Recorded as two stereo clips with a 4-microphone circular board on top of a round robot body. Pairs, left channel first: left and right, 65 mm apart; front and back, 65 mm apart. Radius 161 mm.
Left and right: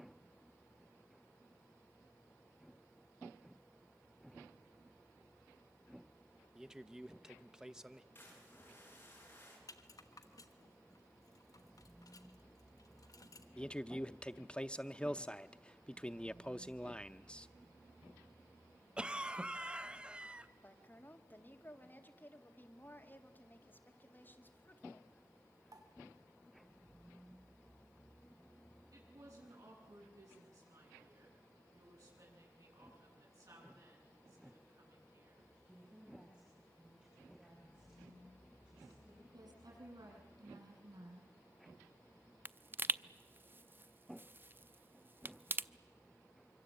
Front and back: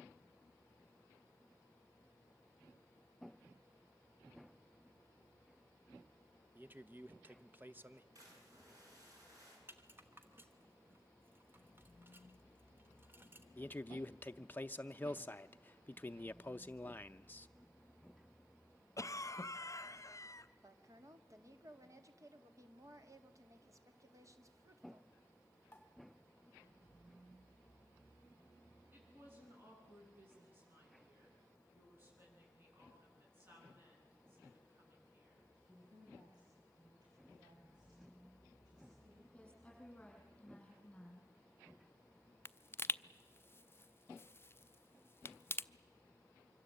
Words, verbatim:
The interview had taken place on the The interview had taken place on the hillside between the opposing lines. But, Colonel, the Negro, when educated, will be more able to make his speculations fruitful. It was an awkward business, my dear. You were spending the autumn at Southend instead of coming here. Because every right and I have none.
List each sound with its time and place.
6.5 s a man speaking: 160° right, 1.1 m
8.2 s a splash: 150° left, 7 m
9.7 s a rattle: 120° left, 1.1 m
13.6 s a man speaking: 30° left, 0.7 m
19.0 s a cough: 20° right, 1.0 m
20.6 s a woman speaking: 150° left, 2 m
25.7 s a pop: 70° right, 2.5 m
28.9 s a woman speaking: 120° right, 8.5 m
35.5 s a woman speaking: 165° right, 5 m
39.3 s a woman speaking: 75° right, 8 m
42.5 s a pop: 40° right, 0.6 m